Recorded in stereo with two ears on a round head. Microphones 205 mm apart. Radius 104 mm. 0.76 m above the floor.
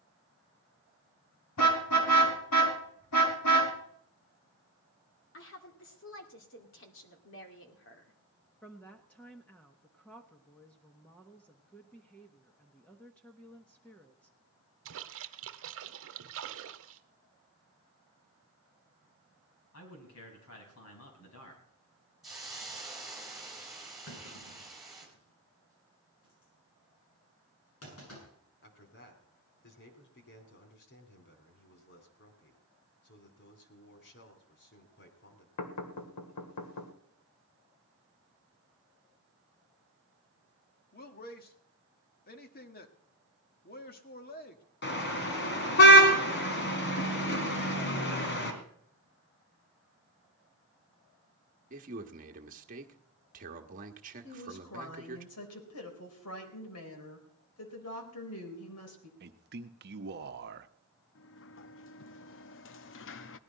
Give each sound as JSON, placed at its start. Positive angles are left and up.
{"t": 1.6, "sound": "a car horn", "side_deg": 85, "distance_m": 4.5}
{"t": 5.3, "sound": "a woman speaking", "side_deg": 60, "distance_m": 2.5}
{"t": 8.6, "sound": "a woman speaking", "side_deg": 5, "distance_m": 1.1}
{"t": 14.8, "sound": "a splash", "side_deg": -65, "distance_m": 1.0}
{"t": 19.7, "sound": "a man speaking", "side_deg": 80, "distance_m": 5.0}
{"t": 22.2, "sound": "a hiss", "side_deg": 0, "distance_m": 4.5}
{"t": 24.1, "sound": "a clunk", "side_deg": 70, "distance_m": 8.5}
{"t": 28.6, "sound": "a man speaking", "side_deg": 50, "distance_m": 3.0}
{"t": 35.6, "sound": "knocking", "side_deg": 80, "distance_m": 1.7}
{"t": 40.9, "sound": "a man speaking", "side_deg": 45, "distance_m": 1.7}
{"t": 44.8, "sound": "a car horn", "side_deg": 50, "distance_m": 3.0}
{"t": 51.7, "sound": "a man speaking", "side_deg": -35, "distance_m": 1.5}
{"t": 54.2, "sound": "a woman speaking", "side_deg": 80, "distance_m": 4.0}
{"t": 59.2, "sound": "a man speaking", "side_deg": -45, "distance_m": 1.0}
{"t": 61.1, "sound": "a sliding door", "side_deg": 55, "distance_m": 0.7}